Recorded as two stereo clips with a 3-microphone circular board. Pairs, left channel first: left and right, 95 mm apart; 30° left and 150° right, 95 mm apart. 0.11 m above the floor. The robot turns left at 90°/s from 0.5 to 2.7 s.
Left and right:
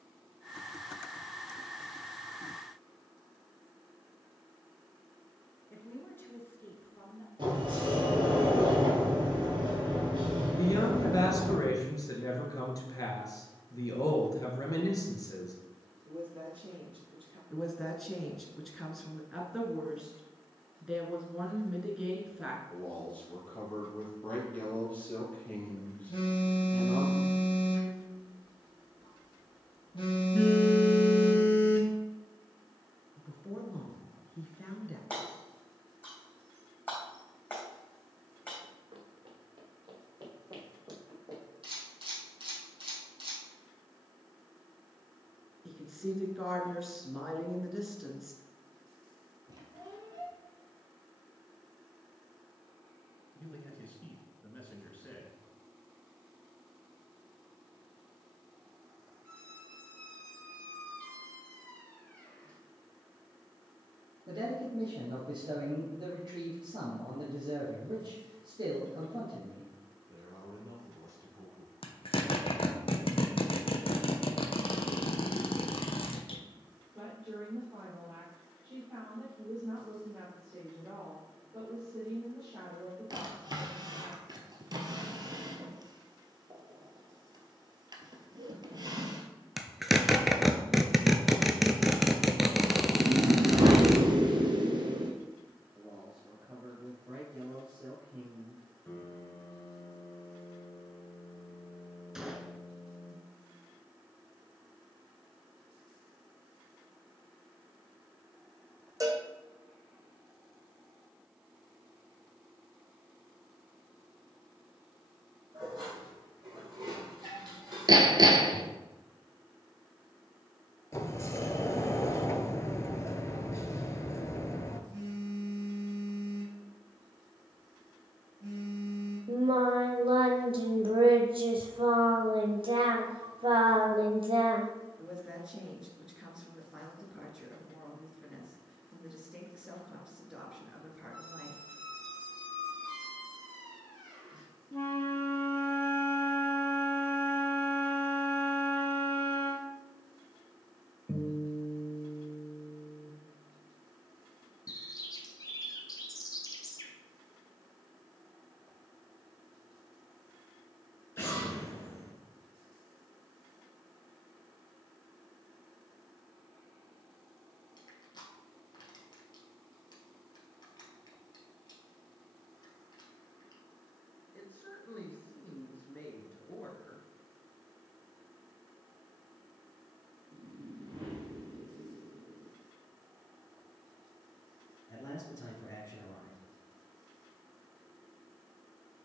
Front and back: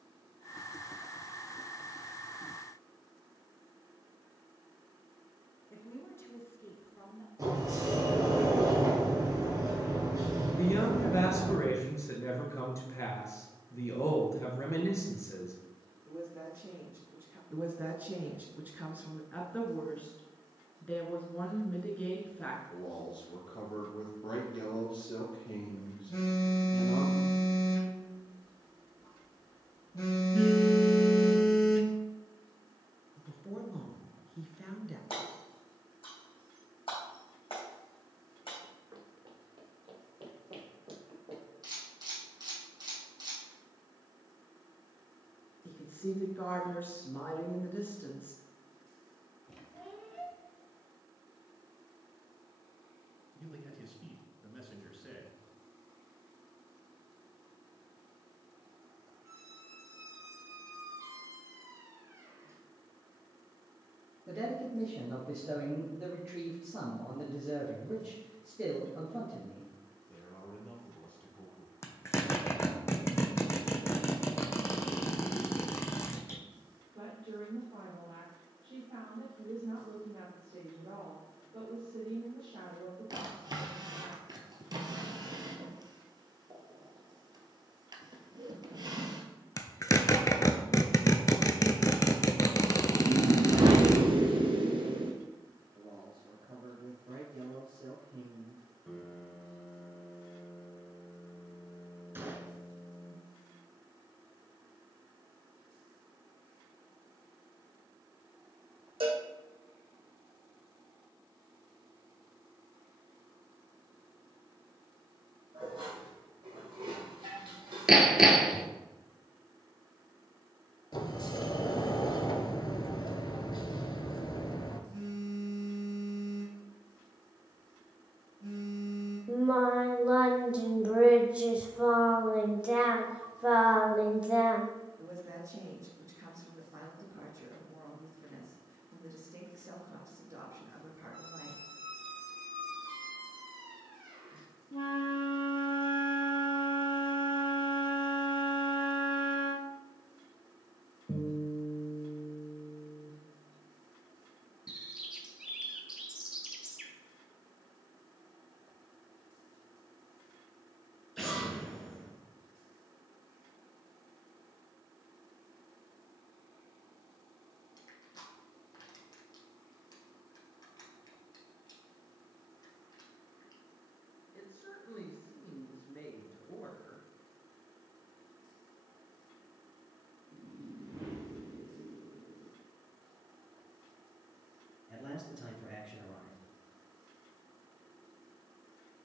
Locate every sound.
5.7 s a woman speaking: 50° left, 1.2 m
7.4 s a sliding door: 105° right, 3 m
10.6 s a man speaking: 70° left, 1.5 m
16.1 s a woman speaking: 85° right, 2.5 m
17.5 s a woman speaking: 175° left, 1.3 m
19.3 s a woman speaking: 20° right, 1.1 m
22.7 s a man speaking: 20° left, 2.5 m
26.1 s a phone buzzing: 70° left, 2 m
30.3 s a phone buzzing: 125° left, 1.2 m
33.2 s a woman speaking: 115° left, 1.1 m
35.1 s hammering: 15° left, 3 m
38.6 s running footsteps: 95° right, 1.0 m; by 41.4 s 140° right, 3 m
41.6 s a camera shutter: 110° right, 3.5 m
45.6 s a woman speaking: 5° right, 1.4 m
49.5 s a squeak: 55° right, 1.7 m
53.4 s a man speaking: 130° left, 1.5 m
59.2 s a squeak: 165° left, 1.5 m
64.3 s a man speaking: 85° right, 2 m
70.1 s a man speaking: 45° right, 2.5 m
71.8 s a zipper: 90° left, 0.8 m
77.0 s a woman speaking: 150° right, 3 m
83.1 s a drawer: 120° right, 1.1 m
89.6 s a zipper: straight ahead, 0.5 m
93.0 s a whoosh: 125° right, 1.2 m
95.8 s a man speaking: 155° right, 3 m
98.9 s a piano: 115° left, 1.2 m
102.2 s a gunshot: 165° right, 0.7 m
109.0 s a cowbell: 140° right, 1.2 m
115.5 s dishes clattering: 125° right, 3.5 m
117.9 s hammering: 65° right, 0.9 m
120.9 s a sliding door: 40° left, 0.6 m
124.9 s a phone buzzing: 140° right, 3 m
129.3 s singing: 70° right, 1.1 m
135.0 s a woman speaking: 165° right, 2.0 m
141.1 s a squeak: 130° right, 2.5 m
144.7 s a flute: 30° left, 0.6 m
151.1 s a guitar: 10° left, 1.7 m
154.7 s a bird: 130° left, 1.3 m
161.2 s an explosion: 110° left, 1.6 m
167.8 s crushing: 65° left, 1.7 m
174.3 s a woman speaking: 55° left, 1.3 m
180.3 s a whoosh: 110° right, 2.5 m
184.9 s a man speaking: 125° left, 1.8 m